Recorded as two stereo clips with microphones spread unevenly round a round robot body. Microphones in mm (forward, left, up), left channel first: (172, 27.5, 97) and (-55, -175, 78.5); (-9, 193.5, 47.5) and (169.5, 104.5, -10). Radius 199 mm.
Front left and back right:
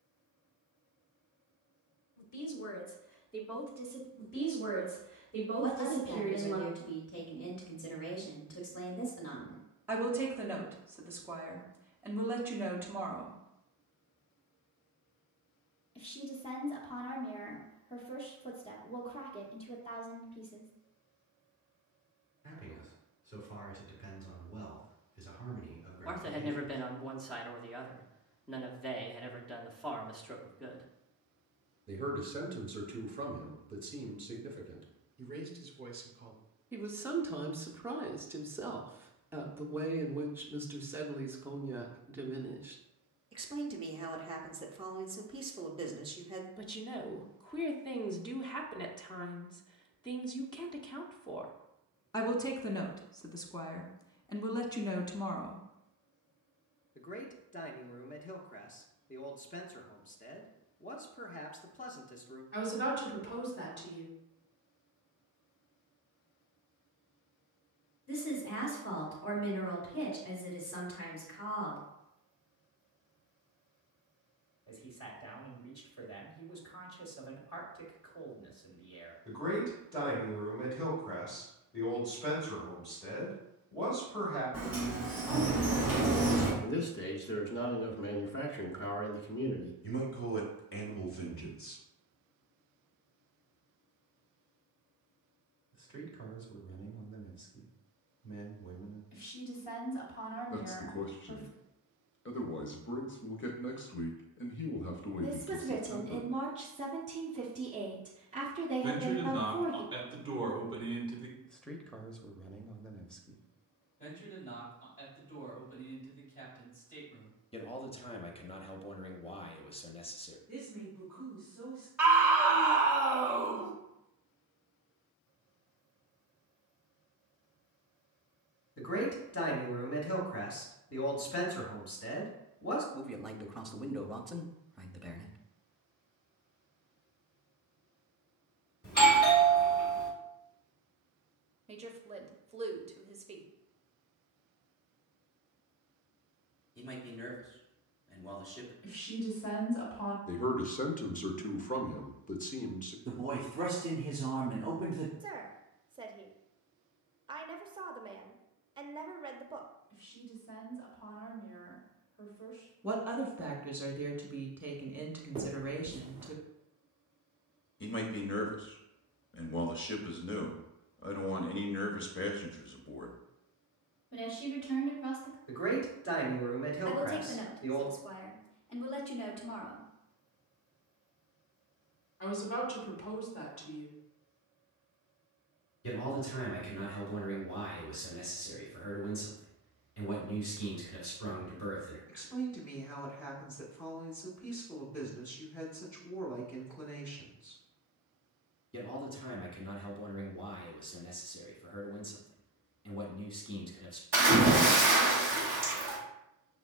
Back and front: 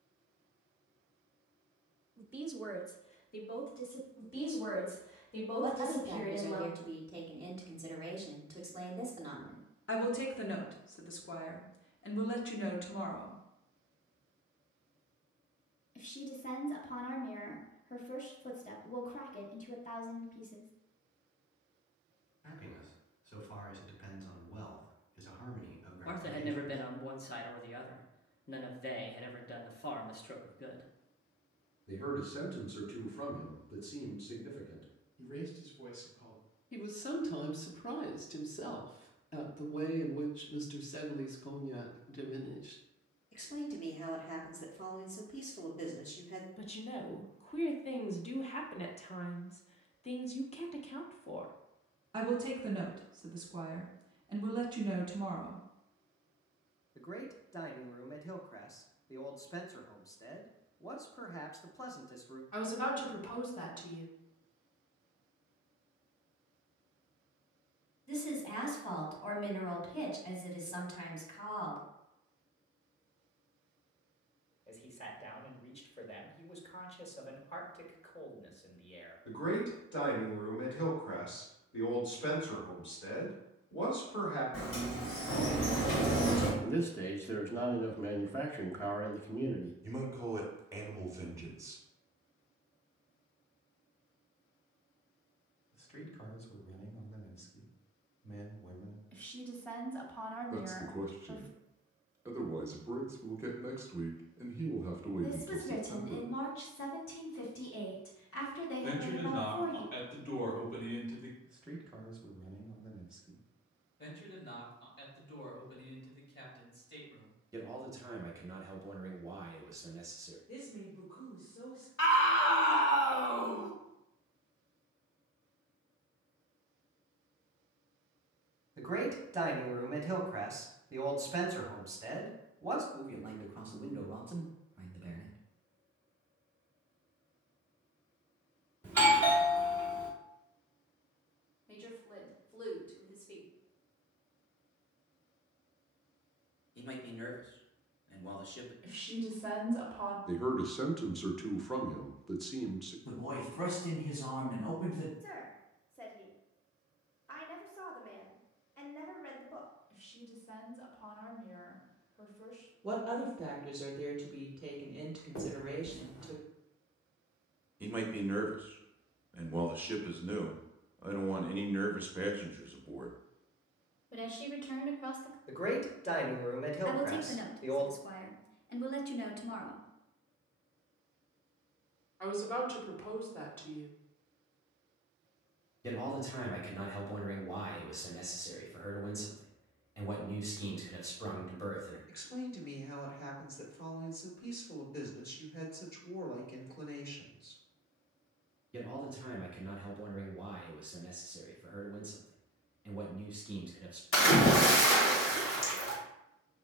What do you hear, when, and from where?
2.2 s a woman speaking: 35° left, 1.2 m; by 4.1 s 155° left, 1.1 m
4.2 s a woman speaking: 85° left, 1.8 m
5.6 s a woman speaking: 25° left, 1.1 m
9.9 s a woman speaking: 145° left, 0.9 m
15.9 s a woman speaking: 105° left, 1.0 m
22.4 s a man speaking: 95° left, 2 m
26.1 s a man speaking: 135° left, 0.8 m
31.9 s a man speaking: 145° right, 1.1 m
35.2 s a man speaking: 150° right, 0.9 m
36.7 s a woman speaking: 165° left, 0.7 m
43.3 s a woman speaking: 170° right, 0.8 m
46.6 s a woman speaking: 100° left, 0.7 m
52.1 s a woman speaking: 35° right, 0.9 m
57.0 s a man speaking: 60° left, 0.7 m
62.5 s a woman speaking: 95° left, 2 m
68.1 s a woman speaking: 90° left, 2.0 m
74.7 s a man speaking: 85° left, 1.6 m
79.2 s a man speaking: 120° left, 2.0 m
84.5 s a sliding door: 135° left, 1.6 m
86.6 s a man speaking: 55° left, 0.8 m
89.8 s a man speaking: 20° left, 1.3 m
95.7 s a man speaking: 85° left, 1.8 m
99.1 s a woman speaking: 60° left, 1.4 m
100.5 s a man speaking: 15° left, 0.8 m
105.2 s a woman speaking: 160° left, 1.3 m
108.8 s a man speaking: 175° right, 1.3 m
111.5 s a man speaking: 50° right, 0.7 m
114.0 s a man speaking: 110° left, 2.5 m
117.5 s a man speaking: 20° right, 0.8 m
120.5 s a woman speaking: 130° left, 1.7 m
122.0 s a scream: 140° left, 1.1 m
128.8 s a man speaking: 25° left, 1.5 m
132.9 s a man speaking: 55° right, 0.7 m
138.8 s a doorbell: 50° left, 1.4 m
141.7 s a woman speaking: 100° right, 0.8 m
146.8 s a man speaking: 120° left, 1.2 m
148.8 s a woman speaking: 35° left, 1.4 m
150.3 s a man speaking: 20° left, 0.7 m
153.1 s a man speaking: 165° left, 1.2 m
155.2 s a woman speaking: 100° right, 0.7 m
159.9 s a woman speaking: 90° left, 1.8 m
162.8 s a woman speaking: 70° right, 1.1 m
165.3 s a finger snap: 155° left, 1.2 m
167.8 s a man speaking: 20° left, 0.8 m
174.1 s a woman speaking: 95° left, 1.6 m
175.5 s a man speaking: 90° left, 1.6 m
176.8 s a woman speaking: 110° left, 1.1 m
182.2 s a woman speaking: 55° left, 1.5 m
185.8 s a man speaking: 65° left, 1.6 m
192.1 s a woman speaking: 105° left, 1.8 m
198.7 s a man speaking: 15° right, 1.3 m
204.1 s a splash: 140° left, 1.4 m